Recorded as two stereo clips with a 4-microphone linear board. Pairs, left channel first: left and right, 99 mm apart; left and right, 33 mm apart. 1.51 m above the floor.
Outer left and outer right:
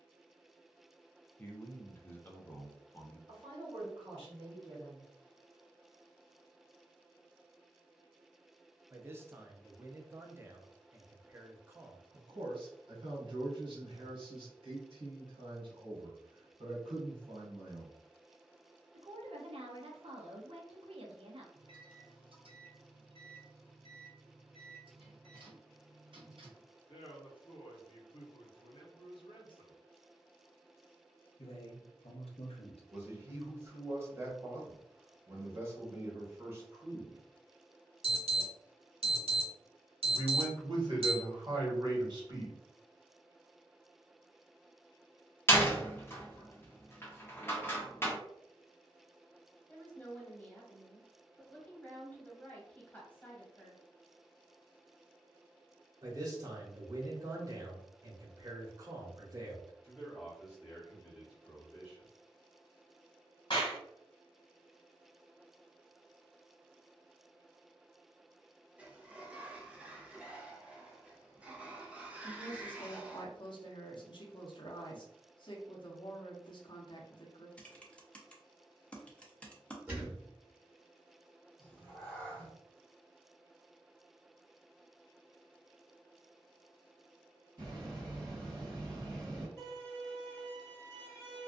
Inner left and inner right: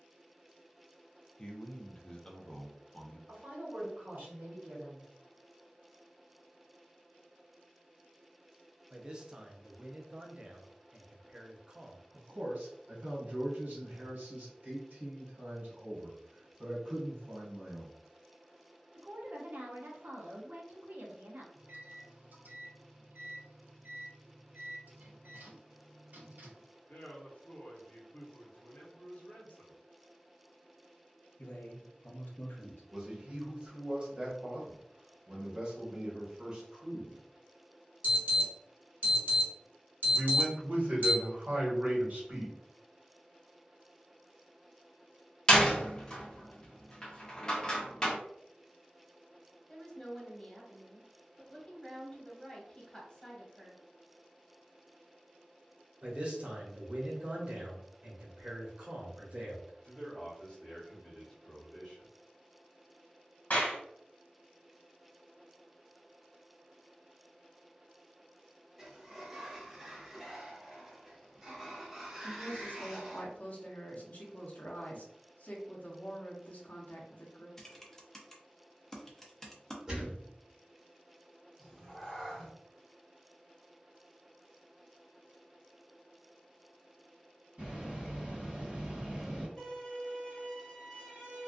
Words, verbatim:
기운이 들더라도 전 A final word of caution may be given. By this time, the wind had gone down and comparative calm. Of course, I found George's and Harris's eighteen times over, but I couldn't find my own. A quarter of an hour had followed when, weirdly enough, there on the floor is the equivalent to an emperor's ransom. He lay almost motionless. Was it he who threw us that bottle when the vessel made her first cruise? We went with it at a high rate of speed. There was no one in the avenue, but looking round to the right, he caught sight of her. By this time, the wind had gone down and comparative calm prevailed. To their office they are committed to prohibition. He moved his hand quite close to hers, and she closed her eyes, sick with the horror of this contact with a girl.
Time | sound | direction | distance
1.4 | a man speaking | 25° left (ahead or behind) | 0.5 m
3.3 | a woman speaking | 65° right (ahead or behind) | 1.1 m
8.9 | a man speaking | 25° right (ahead or behind) | 0.5 m
12.1 | a man speaking | 60° right (ahead or behind) | 1.4 m
18.9 | a woman speaking | 75° right (ahead or behind) | 0.6 m
21.5 | a microwave | 65° right (ahead or behind) | 0.6 m
26.9 | a man speaking | 55° left (ahead or behind) | 0.8 m
31.4 | a man speaking | 80° left | 0.8 m
32.9 | a man speaking | 25° right (ahead or behind) | 1.1 m
38.0 | an alarm | 80° right | 0.9 m
40.1 | a man speaking | 50° right (ahead or behind) | 1.2 m
45.5 | a door slam | 25° left (ahead or behind) | 0.6 m
49.7 | a woman speaking | 15° left (ahead or behind) | 1.2 m
56.0 | a man speaking | 40° right (ahead or behind) | 1.0 m
59.8 | a man speaking | 10° left (ahead or behind) | 1.0 m
63.5 | a clap | 55° left (ahead or behind) | 1.2 m
68.8 | a sliding door | 10° right (ahead or behind) | 0.6 m
72.2 | a woman speaking | 55° left (ahead or behind) | 0.5 m
77.6 | typing on a keyboard | 15° left (ahead or behind) | 0.5 m
79.9 | a thud | 20° right (ahead or behind) | 1.2 m
81.6 | a cat meowing | 15° left (ahead or behind) | 0.9 m
87.6 | a bird | 45° right (ahead or behind) | 1.8 m
89.6 | a violin | 20° left (ahead or behind) | 1.4 m